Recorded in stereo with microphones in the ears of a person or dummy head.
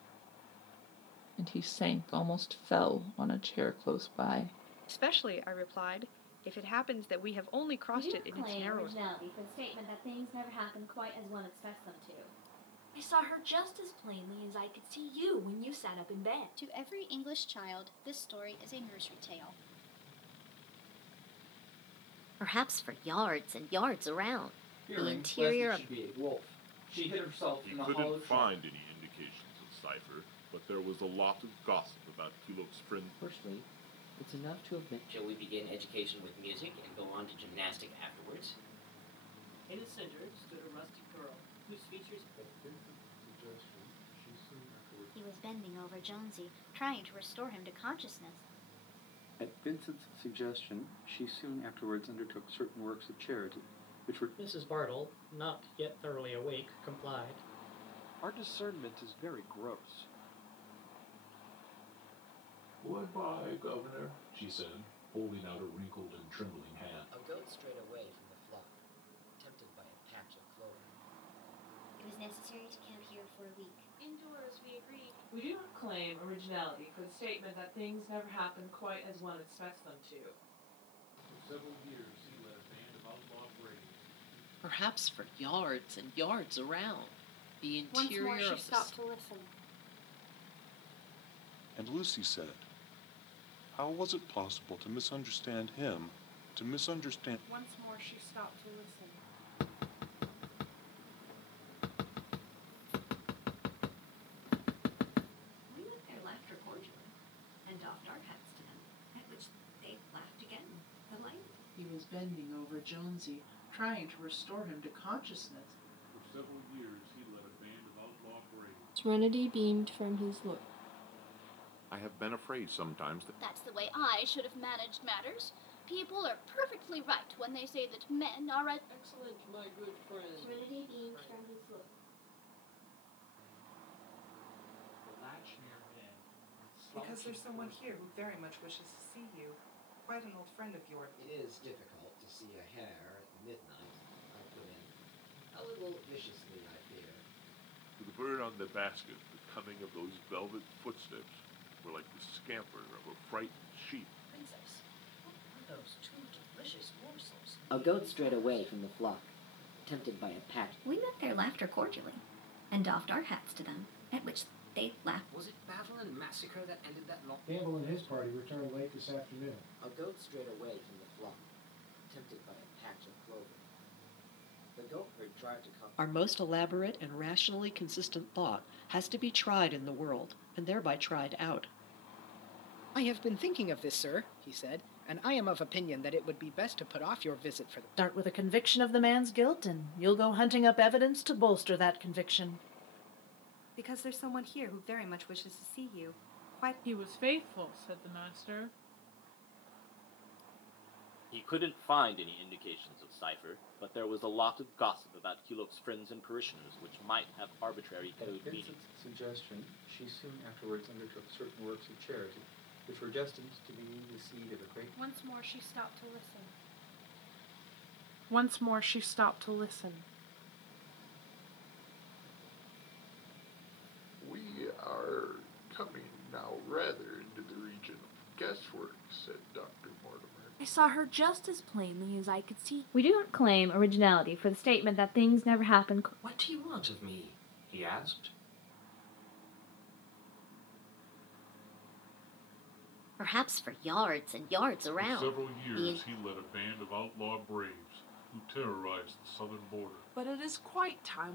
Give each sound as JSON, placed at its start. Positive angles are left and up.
{"t": 1.4, "sound": "a woman speaking", "side_deg": 35, "distance_m": 0.7}
{"t": 4.9, "sound": "a woman speaking", "side_deg": 70, "distance_m": 0.7}
{"t": 7.9, "sound": "a woman speaking", "side_deg": -40, "distance_m": 1.7}
{"t": 12.9, "sound": "a woman speaking", "side_deg": -80, "distance_m": 2.5}
{"t": 16.6, "sound": "a woman speaking", "side_deg": 30, "distance_m": 2.0}
{"t": 22.4, "sound": "a woman speaking", "side_deg": -15, "distance_m": 0.6}
{"t": 24.9, "sound": "a man speaking", "side_deg": -30, "distance_m": 7.0}
{"t": 27.6, "sound": "a man speaking", "side_deg": -70, "distance_m": 0.8}
{"t": 33.2, "sound": "a man speaking", "side_deg": 30, "distance_m": 1.2}
{"t": 35.1, "sound": "a man speaking", "side_deg": -55, "distance_m": 5.0}
{"t": 39.7, "sound": "a man speaking", "side_deg": -30, "distance_m": 7.5}
{"t": 42.4, "sound": "a man speaking", "side_deg": -25, "distance_m": 3.5}
{"t": 45.1, "sound": "a woman speaking", "side_deg": -10, "distance_m": 1.4}
{"t": 49.4, "sound": "a man speaking", "side_deg": 10, "distance_m": 2.0}
{"t": 54.4, "sound": "a man speaking", "side_deg": 0, "distance_m": 4.0}
{"t": 58.2, "sound": "a man speaking", "side_deg": 15, "distance_m": 1.1}
{"t": 62.8, "sound": "a man speaking", "side_deg": -30, "distance_m": 5.0}
{"t": 67.1, "sound": "a man speaking", "side_deg": -35, "distance_m": 3.5}
{"t": 72.0, "sound": "a woman speaking", "side_deg": -10, "distance_m": 7.0}
{"t": 74.0, "sound": "a woman speaking", "side_deg": -50, "distance_m": 7.0}
{"t": 75.3, "sound": "a woman speaking", "side_deg": -45, "distance_m": 7.0}
{"t": 81.3, "sound": "a man speaking", "side_deg": -30, "distance_m": 4.5}
{"t": 84.6, "sound": "a woman speaking", "side_deg": 65, "distance_m": 1.5}
{"t": 87.9, "sound": "a woman speaking", "side_deg": 35, "distance_m": 1.8}
{"t": 91.8, "sound": "a man speaking", "side_deg": 35, "distance_m": 1.0}
{"t": 97.5, "sound": "a woman speaking", "side_deg": -60, "distance_m": 1.8}
{"t": 99.6, "sound": "tapping", "side_deg": 60, "distance_m": 0.7}
{"t": 105.7, "sound": "a woman speaking", "side_deg": -55, "distance_m": 6.0}
{"t": 111.8, "sound": "a woman speaking", "side_deg": -35, "distance_m": 9.0}
{"t": 116.1, "sound": "a man speaking", "side_deg": -50, "distance_m": 2.0}
{"t": 119.0, "sound": "a woman speaking", "side_deg": -30, "distance_m": 1.3}
{"t": 121.9, "sound": "a man speaking", "side_deg": 0, "distance_m": 0.6}
{"t": 123.4, "sound": "a woman speaking", "side_deg": 35, "distance_m": 1.6}
{"t": 128.9, "sound": "a woman speaking", "side_deg": -35, "distance_m": 4.5}
{"t": 130.3, "sound": "a woman speaking", "side_deg": -45, "distance_m": 5.5}
{"t": 135.1, "sound": "a man speaking", "side_deg": -15, "distance_m": 4.0}
{"t": 136.9, "sound": "a woman speaking", "side_deg": -55, "distance_m": 4.0}
{"t": 141.2, "sound": "a man speaking", "side_deg": -25, "distance_m": 10.0}
{"t": 148.0, "sound": "a man speaking", "side_deg": -15, "distance_m": 0.9}
{"t": 154.3, "sound": "a woman speaking", "side_deg": -5, "distance_m": 4.5}
{"t": 157.7, "sound": "a man speaking", "side_deg": 30, "distance_m": 1.4}
{"t": 160.8, "sound": "a woman speaking", "side_deg": -55, "distance_m": 1.9}
{"t": 165.3, "sound": "a man speaking", "side_deg": -70, "distance_m": 3.0}
{"t": 167.5, "sound": "a man speaking", "side_deg": -45, "distance_m": 3.5}
{"t": 169.8, "sound": "a man speaking", "side_deg": -35, "distance_m": 3.5}
{"t": 176.0, "sound": "a man speaking", "side_deg": 60, "distance_m": 1.2}
{"t": 182.9, "sound": "a man speaking", "side_deg": 50, "distance_m": 0.7}
{"t": 188.0, "sound": "a woman speaking", "side_deg": 50, "distance_m": 0.7}
{"t": 193.8, "sound": "a woman speaking", "side_deg": 75, "distance_m": 1.6}
{"t": 196.8, "sound": "a woman speaking", "side_deg": -50, "distance_m": 0.9}
{"t": 201.3, "sound": "a man speaking", "side_deg": 15, "distance_m": 1.2}
{"t": 208.2, "sound": "a man speaking", "side_deg": -30, "distance_m": 4.0}
{"t": 215.0, "sound": "a woman speaking", "side_deg": -55, "distance_m": 2.0}
{"t": 218.3, "sound": "a woman speaking", "side_deg": -80, "distance_m": 0.8}
{"t": 224.2, "sound": "a man speaking", "side_deg": 10, "distance_m": 2.5}
{"t": 230.6, "sound": "a woman speaking", "side_deg": -65, "distance_m": 0.6}
{"t": 232.9, "sound": "a woman speaking", "side_deg": 45, "distance_m": 0.5}
{"t": 236.2, "sound": "a man speaking", "side_deg": -25, "distance_m": 5.0}
{"t": 243.2, "sound": "a woman speaking", "side_deg": -15, "distance_m": 1.0}
{"t": 245.0, "sound": "a man speaking", "side_deg": 10, "distance_m": 3.0}
{"t": 250.2, "sound": "a woman speaking", "side_deg": -10, "distance_m": 0.8}